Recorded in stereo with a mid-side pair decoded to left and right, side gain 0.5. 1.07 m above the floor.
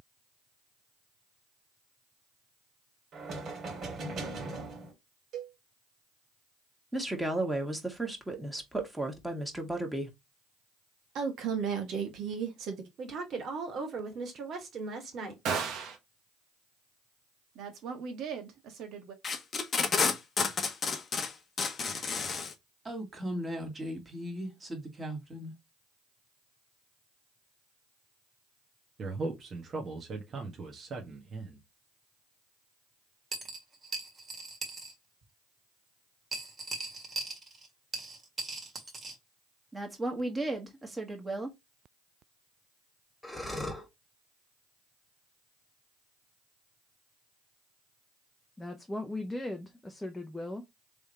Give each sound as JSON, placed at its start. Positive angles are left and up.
{"t": 3.1, "sound": "knocking", "azimuth_deg": -50, "distance_m": 2.5}
{"t": 5.3, "sound": "a cowbell", "azimuth_deg": -70, "distance_m": 1.7}
{"t": 6.9, "sound": "a woman speaking", "azimuth_deg": -5, "distance_m": 1.8}
{"t": 11.2, "sound": "a woman speaking", "azimuth_deg": -65, "distance_m": 1.7}
{"t": 13.0, "sound": "a woman speaking", "azimuth_deg": -55, "distance_m": 2.0}
{"t": 15.4, "sound": "a gunshot", "azimuth_deg": -70, "distance_m": 1.3}
{"t": 17.6, "sound": "a woman speaking", "azimuth_deg": -70, "distance_m": 1.5}
{"t": 19.2, "sound": "tape being pulled", "azimuth_deg": 40, "distance_m": 0.9}
{"t": 22.9, "sound": "a woman speaking", "azimuth_deg": -25, "distance_m": 2.5}
{"t": 29.0, "sound": "a man speaking", "azimuth_deg": -45, "distance_m": 1.4}
{"t": 33.3, "sound": "a dropped coin", "azimuth_deg": -35, "distance_m": 1.9}
{"t": 39.7, "sound": "a woman speaking", "azimuth_deg": -15, "distance_m": 1.8}
{"t": 43.2, "sound": "breathing", "azimuth_deg": 10, "distance_m": 1.8}
{"t": 48.6, "sound": "a woman speaking", "azimuth_deg": 10, "distance_m": 0.8}